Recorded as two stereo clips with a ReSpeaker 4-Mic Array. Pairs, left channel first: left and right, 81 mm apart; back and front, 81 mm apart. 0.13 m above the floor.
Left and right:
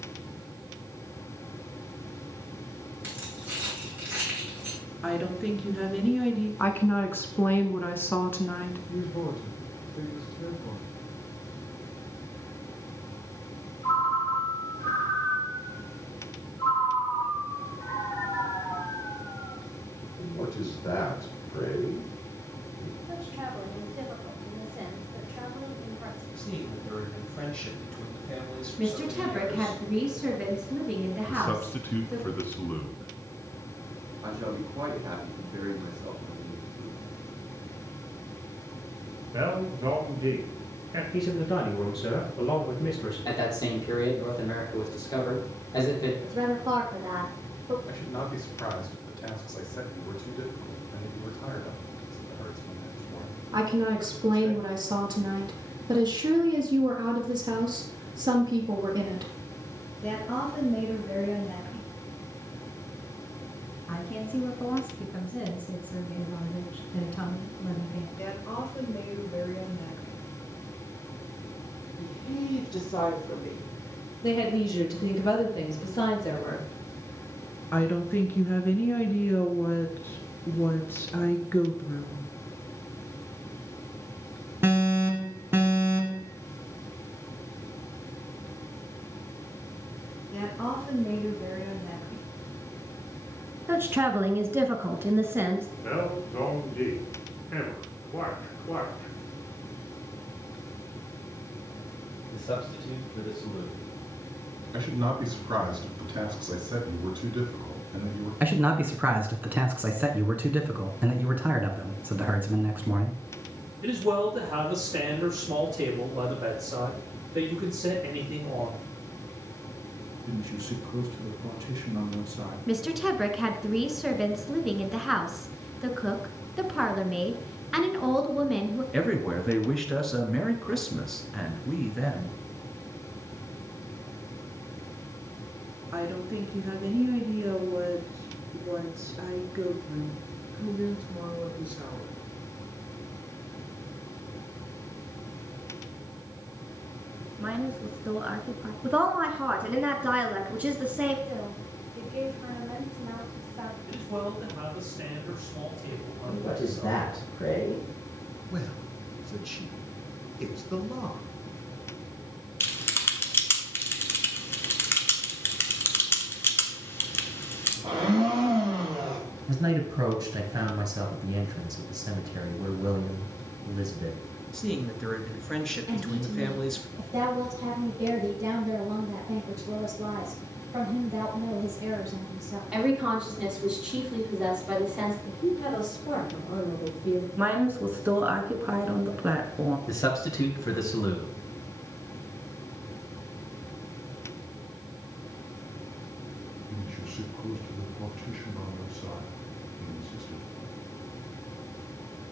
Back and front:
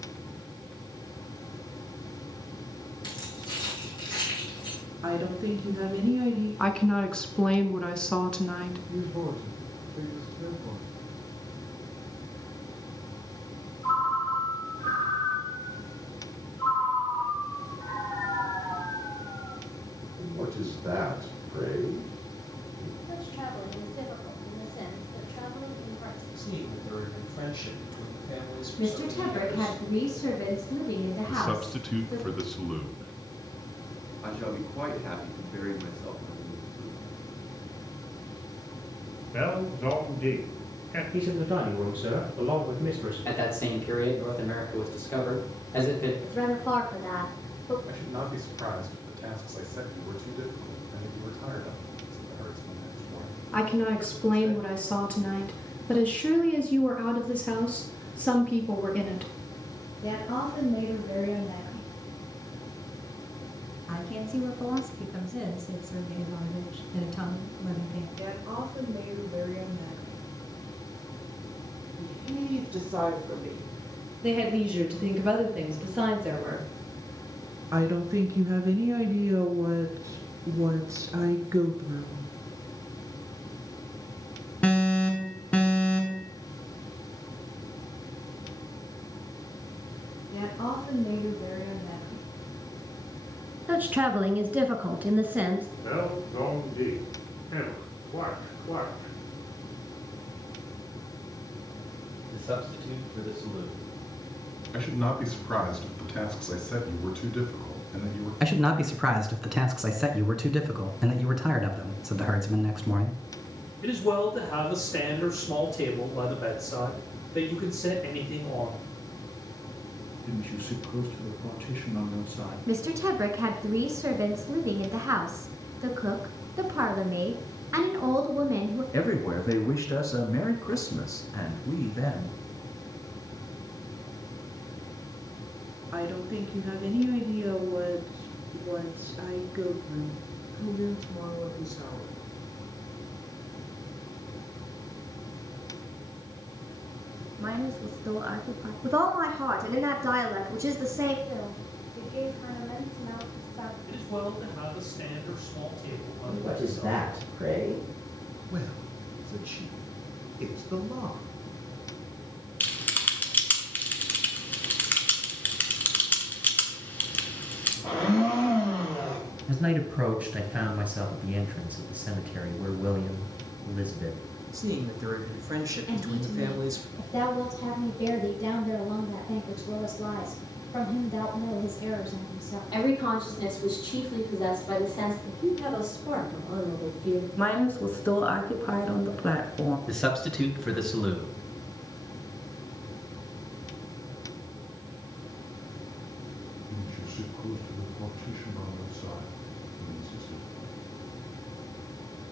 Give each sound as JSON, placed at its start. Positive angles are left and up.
{"t": 3.0, "sound": "keys jangling", "azimuth_deg": -155, "distance_m": 4.5}
{"t": 5.0, "sound": "a woman speaking", "azimuth_deg": -5, "distance_m": 1.7}
{"t": 6.6, "sound": "a woman speaking", "azimuth_deg": 115, "distance_m": 1.1}
{"t": 8.9, "sound": "a man speaking", "azimuth_deg": 55, "distance_m": 3.5}
{"t": 13.8, "sound": "a ringtone", "azimuth_deg": 125, "distance_m": 3.0}
{"t": 20.2, "sound": "a man speaking", "azimuth_deg": 50, "distance_m": 5.5}
{"t": 23.1, "sound": "a woman speaking", "azimuth_deg": -155, "distance_m": 5.5}
{"t": 26.4, "sound": "a man speaking", "azimuth_deg": 170, "distance_m": 3.5}
{"t": 28.8, "sound": "a woman speaking", "azimuth_deg": -165, "distance_m": 2.5}
{"t": 31.3, "sound": "a man speaking", "azimuth_deg": 100, "distance_m": 1.2}
{"t": 34.2, "sound": "a man speaking", "azimuth_deg": -105, "distance_m": 2.5}
{"t": 39.3, "sound": "a man speaking", "azimuth_deg": -115, "distance_m": 2.0}
{"t": 41.1, "sound": "a man speaking", "azimuth_deg": 65, "distance_m": 3.5}
{"t": 43.2, "sound": "a man speaking", "azimuth_deg": 120, "distance_m": 3.5}
{"t": 46.2, "sound": "a woman speaking", "azimuth_deg": -120, "distance_m": 3.5}
{"t": 47.9, "sound": "a man speaking", "azimuth_deg": 50, "distance_m": 3.5}
{"t": 53.5, "sound": "a woman speaking", "azimuth_deg": -110, "distance_m": 2.5}
{"t": 60.0, "sound": "a woman speaking", "azimuth_deg": 170, "distance_m": 3.0}
{"t": 63.9, "sound": "a woman speaking", "azimuth_deg": 110, "distance_m": 1.5}
{"t": 68.2, "sound": "a woman speaking", "azimuth_deg": 40, "distance_m": 4.0}
{"t": 72.0, "sound": "a woman speaking", "azimuth_deg": 70, "distance_m": 4.5}
{"t": 74.2, "sound": "a woman speaking", "azimuth_deg": 75, "distance_m": 3.5}
{"t": 77.7, "sound": "a woman speaking", "azimuth_deg": 35, "distance_m": 1.4}
{"t": 84.6, "sound": "an alarm", "azimuth_deg": -120, "distance_m": 1.3}
{"t": 90.3, "sound": "a woman speaking", "azimuth_deg": 170, "distance_m": 3.0}
{"t": 93.7, "sound": "a woman speaking", "azimuth_deg": -55, "distance_m": 1.3}
{"t": 95.8, "sound": "a man speaking", "azimuth_deg": 155, "distance_m": 3.0}
{"t": 102.3, "sound": "a man speaking", "azimuth_deg": 75, "distance_m": 5.0}
{"t": 104.7, "sound": "a man speaking", "azimuth_deg": -105, "distance_m": 4.0}
{"t": 108.4, "sound": "a man speaking", "azimuth_deg": -75, "distance_m": 1.1}
{"t": 113.8, "sound": "a man speaking", "azimuth_deg": -130, "distance_m": 5.5}
{"t": 120.3, "sound": "a man speaking", "azimuth_deg": -120, "distance_m": 2.5}
{"t": 122.7, "sound": "a woman speaking", "azimuth_deg": -5, "distance_m": 1.3}
{"t": 128.9, "sound": "a man speaking", "azimuth_deg": 175, "distance_m": 1.7}
{"t": 135.9, "sound": "a woman speaking", "azimuth_deg": -55, "distance_m": 1.6}
{"t": 140.5, "sound": "a man speaking", "azimuth_deg": -160, "distance_m": 2.5}
{"t": 147.4, "sound": "a woman speaking", "azimuth_deg": -30, "distance_m": 1.5}
{"t": 148.8, "sound": "a woman speaking", "azimuth_deg": -25, "distance_m": 1.6}
{"t": 151.3, "sound": "a woman speaking", "azimuth_deg": -145, "distance_m": 4.5}
{"t": 153.9, "sound": "a man speaking", "azimuth_deg": -150, "distance_m": 5.0}
{"t": 156.3, "sound": "a man speaking", "azimuth_deg": 65, "distance_m": 3.5}
{"t": 158.5, "sound": "a man speaking", "azimuth_deg": -5, "distance_m": 1.5}
{"t": 162.6, "sound": "typing on a keyboard", "azimuth_deg": 130, "distance_m": 1.0}
{"t": 167.8, "sound": "a blender", "azimuth_deg": -125, "distance_m": 5.0}
{"t": 169.5, "sound": "a man speaking", "azimuth_deg": -70, "distance_m": 2.0}
{"t": 174.5, "sound": "a man speaking", "azimuth_deg": 10, "distance_m": 1.6}
{"t": 175.9, "sound": "a woman speaking", "azimuth_deg": -135, "distance_m": 3.5}
{"t": 182.7, "sound": "a woman speaking", "azimuth_deg": -165, "distance_m": 4.5}
{"t": 185.2, "sound": "a woman speaking", "azimuth_deg": 80, "distance_m": 4.0}
{"t": 187.3, "sound": "a woman speaking", "azimuth_deg": -135, "distance_m": 1.5}
{"t": 189.9, "sound": "a man speaking", "azimuth_deg": 100, "distance_m": 2.0}
{"t": 196.7, "sound": "a man speaking", "azimuth_deg": -170, "distance_m": 2.5}